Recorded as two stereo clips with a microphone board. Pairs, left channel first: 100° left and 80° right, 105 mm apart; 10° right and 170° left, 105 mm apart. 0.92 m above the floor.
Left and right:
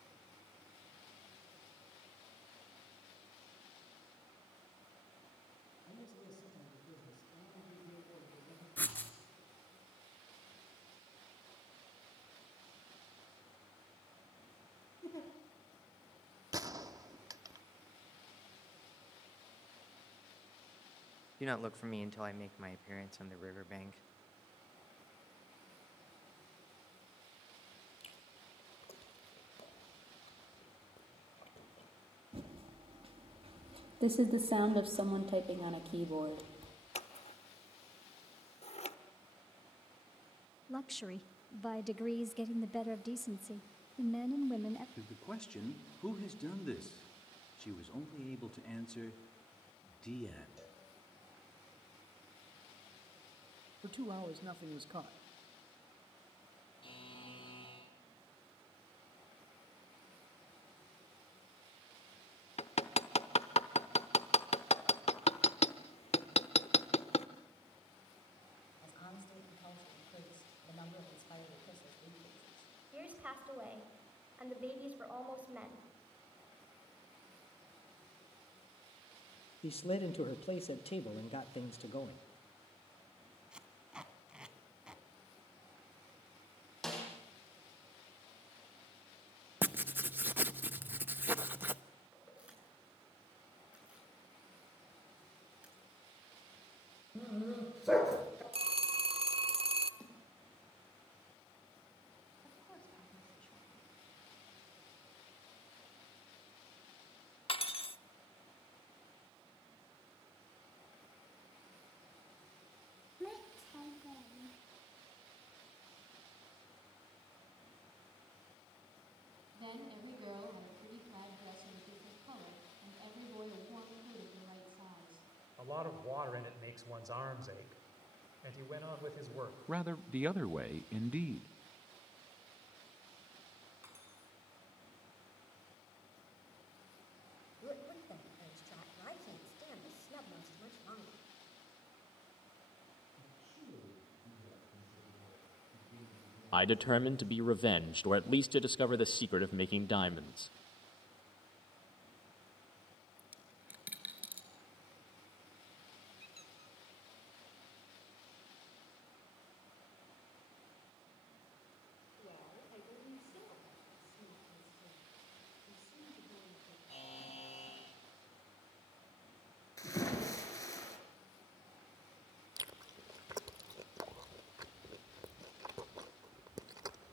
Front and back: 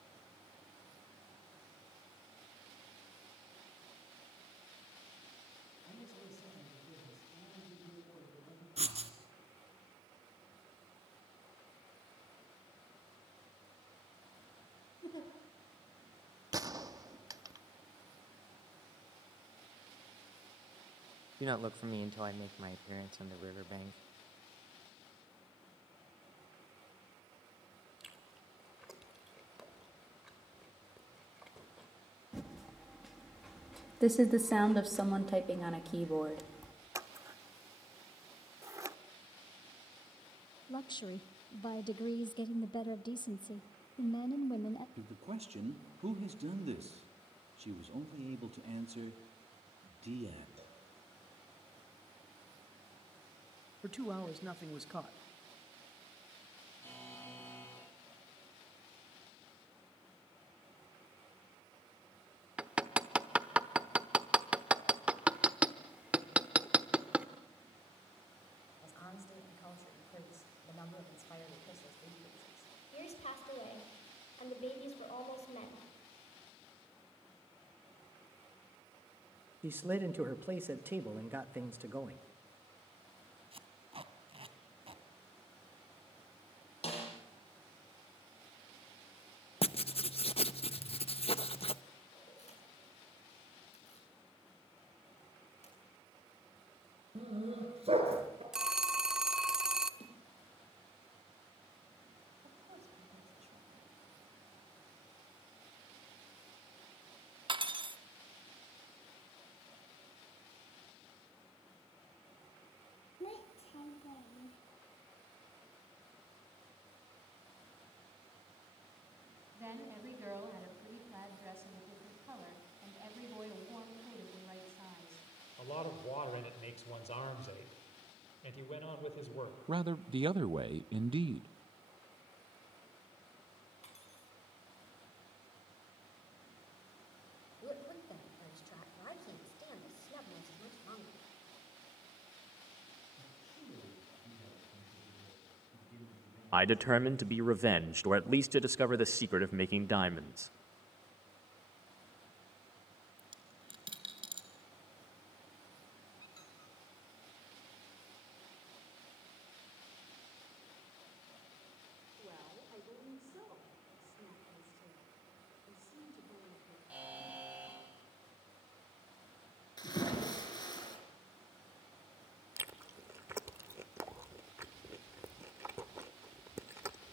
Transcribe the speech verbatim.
Do not look for me until I make my appearance on the riverbank. This is the sound of someone typing on a keyboard. Luxury, by degrees getting the better of decency, in men and women. At to the question, who has done this? She was only able to answer, Diane. For two hours, nothing was caught. As honesty and culture increased, the number of inspired epistles decreases. Years passed away, and the babies were almost men. He slid into her place at table and got things to going. Then every girl had a pretty plaid dress of a different color, and every boy a warm coat of the right size. A lot of water in it makes one's arms ache. And he went on with his work. Rather the other way, indeed. What with them, those Jack? I can't stand the snub-nose much longer. I determined to be revenged, or at least to discover the secret of making diamonds. Well, I believe so, snapped Miss Taylor. They seem to go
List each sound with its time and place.
5.8 s a man speaking: 50° left, 8.5 m
8.8 s writing: 175° left, 2.5 m
15.0 s a giggle: 40° left, 5.5 m
16.5 s a gunshot: 135° right, 0.7 m
21.4 s a man speaking: 175° right, 0.7 m
28.0 s chewing: 85° left, 4 m
32.3 s typing on a keyboard: 100° right, 1.9 m
37.0 s scissors: 110° left, 1.2 m
40.7 s a woman speaking: 15° left, 1.0 m
45.0 s a man speaking: 175° right, 1.7 m
50.6 s a cowbell: 165° right, 5 m
53.8 s a man speaking: 105° right, 1.5 m
56.8 s a buzzer: 60° left, 5 m
62.6 s hammering: 95° left, 0.9 m
68.8 s a woman speaking: 55° left, 6 m
72.9 s a woman speaking: 5° right, 4.5 m
79.6 s a man speaking: 100° left, 1.2 m
83.5 s tape being pulled: 160° right, 2 m
86.8 s a snare drum: 15° left, 9.5 m
89.6 s writing: 10° right, 0.9 m
92.1 s keys jangling: straight ahead, 8.5 m
97.2 s a dog barking: 170° right, 6.5 m
98.5 s a phone ringing: 105° right, 1.4 m
100.0 s a snare drum: 15° left, 9.5 m
102.4 s a woman speaking: straight behind, 5.5 m
107.5 s cutlery clinking: 130° left, 0.9 m
113.2 s a child speaking: 10° left, 1.4 m
119.5 s a woman speaking: 120° right, 6.5 m
125.6 s a man speaking: 25° right, 4 m
129.7 s a man speaking: 155° right, 0.5 m
133.8 s cutlery clinking: 15° right, 5.5 m
137.6 s a woman speaking: 40° left, 4.5 m
143.2 s a man speaking: 95° right, 9 m
146.5 s a man speaking: 110° left, 0.6 m
153.2 s a dropped coin: 155° right, 2.5 m
156.2 s a squeak: 65° right, 3.5 m
162.2 s a woman speaking: 110° left, 4 m
166.9 s a buzzer: 90° left, 6.5 m
169.8 s a splash: 40° left, 5 m
172.6 s chewing: 125° right, 0.9 m